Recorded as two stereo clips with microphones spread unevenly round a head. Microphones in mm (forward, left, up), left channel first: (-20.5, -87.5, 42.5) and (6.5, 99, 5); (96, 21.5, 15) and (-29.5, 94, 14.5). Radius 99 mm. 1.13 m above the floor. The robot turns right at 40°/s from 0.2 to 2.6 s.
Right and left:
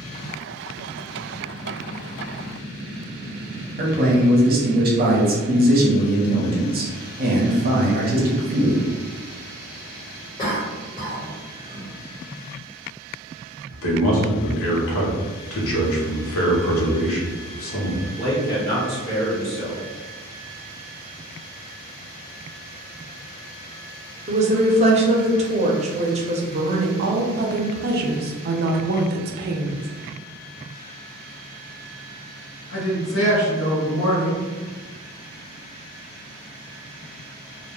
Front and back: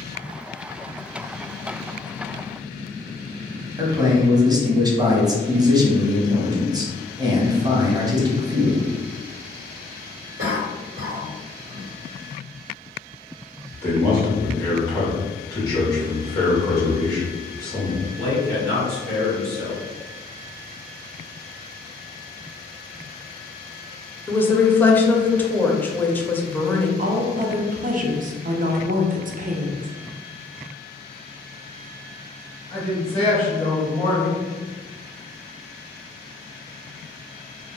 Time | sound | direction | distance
3.8 | a man speaking | 90° left | 0.8 m
10.4 | a cough | 170° right | 1.3 m
13.7 | a man speaking | 100° right | 0.7 m
18.2 | a man speaking | 175° right | 1.2 m
24.3 | a woman speaking | 45° left | 0.6 m
27.0 | a woman speaking | 120° left | 0.5 m
32.7 | a woman speaking | 90° right | 1.2 m